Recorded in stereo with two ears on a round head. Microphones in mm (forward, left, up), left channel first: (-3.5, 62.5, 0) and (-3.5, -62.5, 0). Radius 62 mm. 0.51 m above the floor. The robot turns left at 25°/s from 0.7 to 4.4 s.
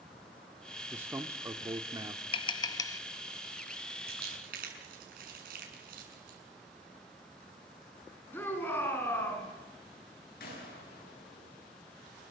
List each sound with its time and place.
0.9 s a man speaking: 25° right, 1.2 m; by 2.2 s 55° right, 1.2 m
2.3 s tapping: 35° left (ahead or behind), 0.5 m; by 3.0 s 20° left (ahead or behind), 0.5 m
4.1 s crumpling: 75° right (ahead or behind), 6.5 m; by 6.4 s 70° right (ahead or behind), 6.5 m
8.3 s a shout: 15° left (ahead or behind), 5.5 m
10.4 s a gunshot: 75° left (ahead or behind), 9.5 m